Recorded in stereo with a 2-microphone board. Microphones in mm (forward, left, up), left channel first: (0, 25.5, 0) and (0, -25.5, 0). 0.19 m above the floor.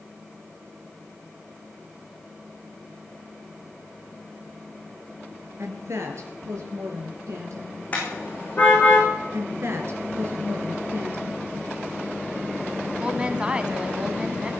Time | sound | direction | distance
5.6 | a woman speaking | 65° right (ahead or behind) | 3.5 m
7.9 | a car horn | 30° left (ahead or behind) | 7 m
9.3 | a woman speaking | 55° right (ahead or behind) | 3 m
13.0 | a woman speaking | 20° right (ahead or behind) | 1.3 m